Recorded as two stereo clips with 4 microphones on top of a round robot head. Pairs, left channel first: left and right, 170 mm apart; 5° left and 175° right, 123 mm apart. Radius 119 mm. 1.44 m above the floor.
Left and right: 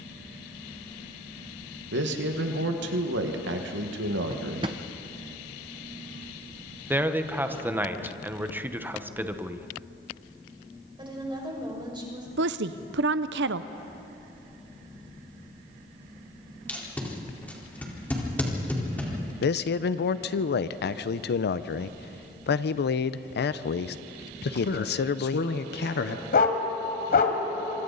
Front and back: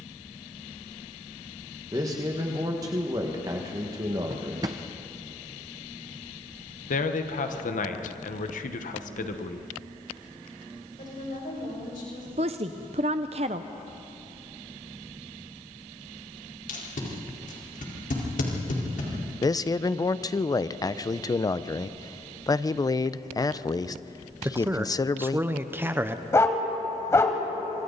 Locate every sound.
1.9 s a man speaking: 105° right, 1.7 m
4.3 s a drawer: 130° right, 0.5 m
6.9 s a man speaking: 10° right, 1.3 m
11.0 s a woman speaking: 25° right, 6 m
12.4 s a woman speaking: 120° right, 0.6 m
16.7 s tape being pulled: 10° left, 4.5 m
19.4 s a man speaking: 70° left, 0.7 m
24.4 s a man speaking: 115° left, 1.0 m
26.3 s a dog barking: 70° left, 1.8 m